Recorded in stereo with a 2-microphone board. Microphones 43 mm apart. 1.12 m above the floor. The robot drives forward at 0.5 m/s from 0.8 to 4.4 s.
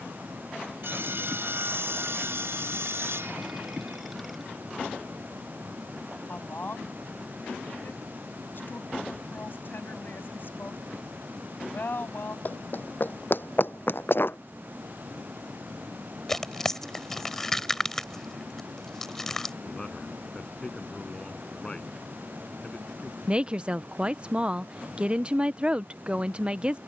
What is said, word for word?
How long? Stroked the curls tenderly as he spoke. Well, well. The letter has taken her long to write. And it's Make yourself quite small, get into my throat, go into my giz...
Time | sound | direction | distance
0.8 | sawing | 65° right (ahead or behind) | ?
6.3 | a woman speaking | 55° left (ahead or behind) | ?
12.4 | running footsteps | 45° left (ahead or behind) | ?
16.3 | tearing paper | 10° left (ahead or behind) | ?
19.6 | a man speaking | 20° left (ahead or behind) | ?
23.3 | a woman speaking | 25° right (ahead or behind) | ?